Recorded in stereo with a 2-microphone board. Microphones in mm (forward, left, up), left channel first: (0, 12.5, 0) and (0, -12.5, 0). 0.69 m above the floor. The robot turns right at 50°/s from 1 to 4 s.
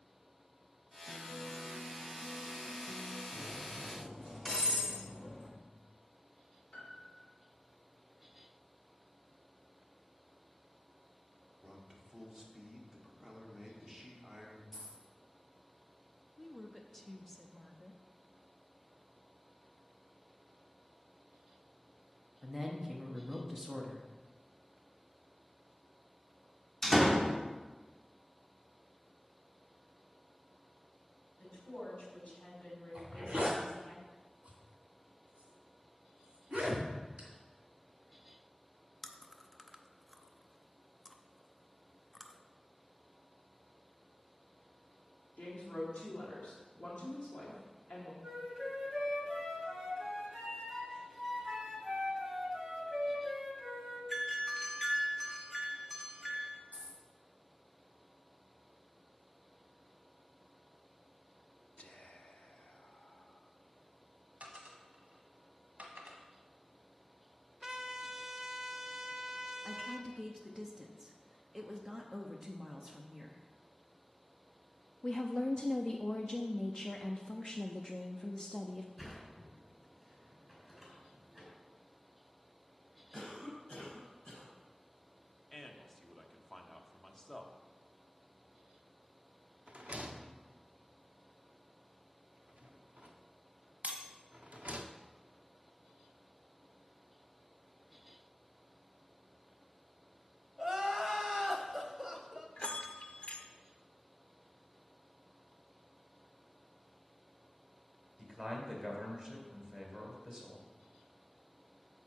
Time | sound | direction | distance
1.1 | a guitar | 160° right | 1.2 m
3.3 | cutlery clinking | 45° left (ahead or behind) | 3.5 m
6.7 | a piano | 65° left (ahead or behind) | 2.5 m
11.6 | a man speaking | 25° right (ahead or behind) | 1.6 m
14.7 | a dropped coin | 5° left (ahead or behind) | 3 m
16.4 | a woman speaking | 10° left (ahead or behind) | 0.7 m
22.4 | a man speaking | 20° right (ahead or behind) | 1.1 m
26.8 | a door slam | 15° left (ahead or behind) | 1.4 m
31.4 | a woman speaking | 55° left (ahead or behind) | 4.5 m
33.0 | a zipper | 45° right (ahead or behind) | 2.5 m
39.0 | chewing | 10° left (ahead or behind) | 0.6 m
45.4 | a woman speaking | 55° left (ahead or behind) | 1.8 m
48.2 | a flute | 5° right (ahead or behind) | 3 m
54.1 | a doorbell | centre (ahead or behind) | 1.3 m
56.7 | a dropped coin | 80° left | 2.5 m
61.8 | whispering | 55° left (ahead or behind) | 0.8 m
64.4 | a dropped coin | 60° right (ahead or behind) | 1.3 m
67.6 | a trumpet | 20° right (ahead or behind) | 0.6 m
69.7 | a woman speaking | 20° right (ahead or behind) | 0.8 m
75.0 | a woman speaking | 35° left (ahead or behind) | 0.5 m
79.0 | a sliding door | 5° left (ahead or behind) | 4.5 m
83.1 | a cough | 35° left (ahead or behind) | 4.5 m
85.5 | a man speaking | 15° left (ahead or behind) | 0.9 m
89.7 | a rattle | 60° right (ahead or behind) | 0.7 m
93.8 | breaking glass | 75° right (ahead or behind) | 1.0 m
100.6 | crying | 20° right (ahead or behind) | 1.1 m
102.6 | a bell | 50° left (ahead or behind) | 0.7 m
108.2 | a man speaking | 25° right (ahead or behind) | 2 m